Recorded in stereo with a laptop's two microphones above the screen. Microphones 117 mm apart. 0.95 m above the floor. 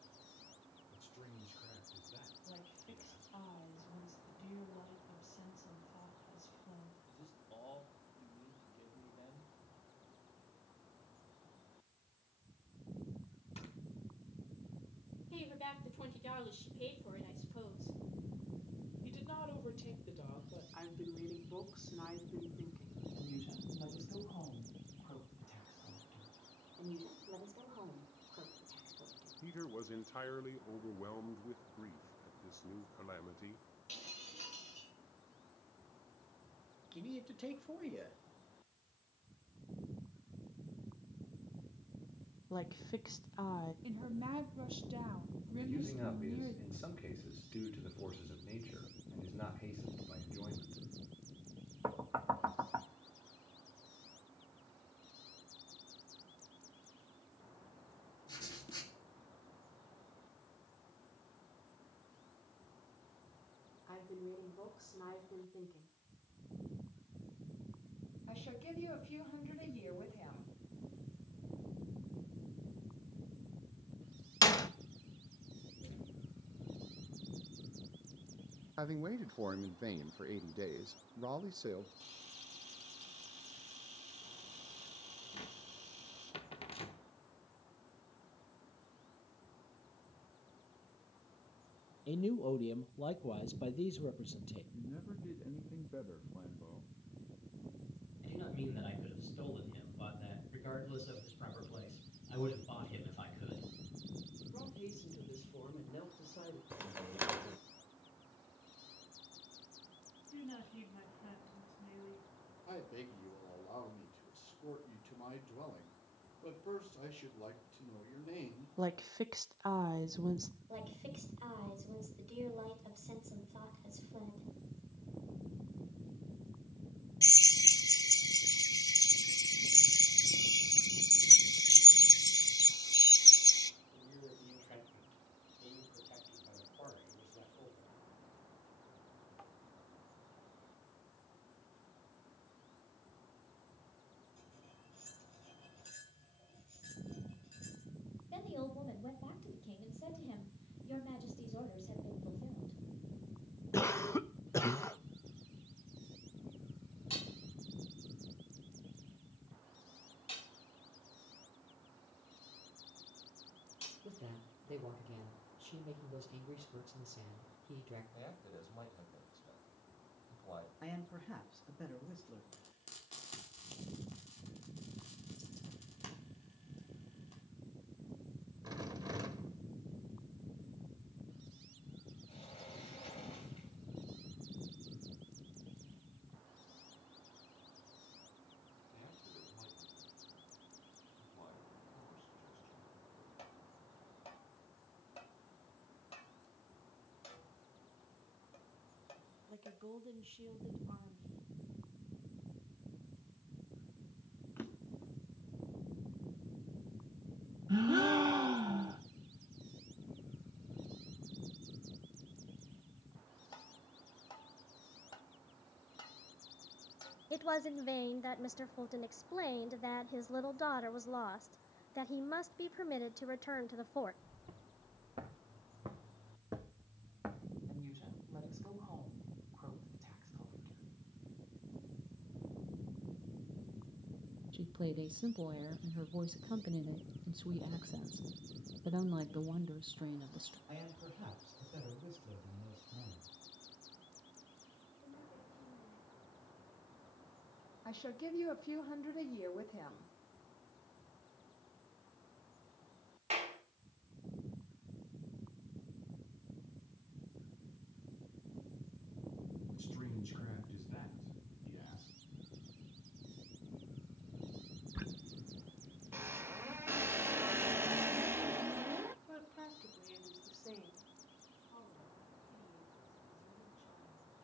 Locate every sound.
0.9 s a man speaking: 65° left (ahead or behind), 4 m
2.5 s a woman speaking: 75° left (ahead or behind), 6.5 m
7.1 s a man speaking: 55° left (ahead or behind), 2 m
13.6 s snoring: 65° left (ahead or behind), 3 m
15.3 s a woman speaking: 65° left (ahead or behind), 3.5 m
19.0 s a woman speaking: 80° left, 3 m
20.7 s a woman speaking: 5° left (ahead or behind), 3.5 m
23.1 s a woman speaking: 85° left, 7.5 m
26.8 s a woman speaking: 55° right (ahead or behind), 4 m
29.4 s a man speaking: 25° left (ahead or behind), 0.6 m
33.9 s breaking glass: 80° left, 7 m
36.9 s a man speaking: 5° right (ahead or behind), 1.7 m
42.5 s a woman speaking: 35° left (ahead or behind), 0.7 m
43.8 s a woman speaking: 50° right (ahead or behind), 1.5 m
45.6 s a man speaking: 20° left (ahead or behind), 3.5 m
51.8 s knocking: 30° right (ahead or behind), 1.1 m
58.3 s writing: 35° left (ahead or behind), 2.0 m
63.9 s a woman speaking: 35° left (ahead or behind), 3.5 m
68.3 s a woman speaking: 65° left (ahead or behind), 5 m
74.4 s a door slam: 30° left (ahead or behind), 0.6 m
75.8 s a thud: 60° left (ahead or behind), 8.5 m
78.8 s a man speaking: 35° right (ahead or behind), 0.5 m
82.0 s a camera shutter: 75° right (ahead or behind), 2 m
85.3 s a cupboard door: 55° left (ahead or behind), 0.8 m
92.1 s a man speaking: 60° left (ahead or behind), 0.5 m
94.7 s a man speaking: 15° left (ahead or behind), 1.1 m
98.2 s a man speaking: 80° left, 5.5 m
104.5 s a woman speaking: 80° left, 4 m
106.7 s a crack: 15° right (ahead or behind), 0.8 m
110.3 s a woman speaking: 85° left, 6.5 m
112.7 s a man speaking: 70° left (ahead or behind), 3 m
118.8 s a woman speaking: 35° right (ahead or behind), 0.6 m
120.7 s a woman speaking: 70° right (ahead or behind), 3.5 m
127.2 s a drill: 30° left (ahead or behind), 0.5 m
133.9 s a man speaking: 85° left, 6.5 m
139.4 s tapping: 5° right (ahead or behind), 1.6 m
144.4 s cutlery clinking: 85° left, 8.5 m
148.3 s a woman speaking: 60° left (ahead or behind), 4.5 m
153.7 s a cough: 25° left (ahead or behind), 0.9 m
157.1 s hammering: 60° left (ahead or behind), 7 m
164.0 s a man speaking: 70° right (ahead or behind), 2.5 m
168.1 s a man speaking: 35° left (ahead or behind), 5 m
170.8 s a man speaking: 5° left (ahead or behind), 1.3 m
172.5 s frying: 75° left (ahead or behind), 2.5 m
178.6 s a rattle: 35° right (ahead or behind), 0.9 m
182.3 s a sliding door: 60° left (ahead or behind), 2.5 m
188.9 s a man speaking: 85° left, 7 m
193.4 s tapping: 60° left (ahead or behind), 2 m
199.5 s a woman speaking: 60° right (ahead or behind), 1.6 m
204.6 s a drawer: 20° left (ahead or behind), 0.9 m
207.7 s a gasp: 35° right (ahead or behind), 1.1 m
213.5 s tapping: 40° left (ahead or behind), 1.3 m
217.3 s a woman speaking: 30° left (ahead or behind), 0.5 m
224.2 s footsteps: 65° right (ahead or behind), 4 m; by 227.6 s 5° right (ahead or behind), 2 m
227.7 s a woman speaking: 30° right (ahead or behind), 2.5 m
234.5 s a woman speaking: 45° right (ahead or behind), 1.0 m
240.7 s a man speaking: 75° right (ahead or behind), 3.5 m
245.0 s a woman speaking: 85° left, 6 m
247.8 s a woman speaking: 35° left (ahead or behind), 2 m
253.3 s a clap: 70° right (ahead or behind), 2.5 m
259.7 s a man speaking: 85° left, 9 m
264.9 s a squeak: 20° right (ahead or behind), 0.5 m
269.3 s a woman speaking: 5° left (ahead or behind), 3 m
271.6 s a woman speaking: 75° left (ahead or behind), 8 m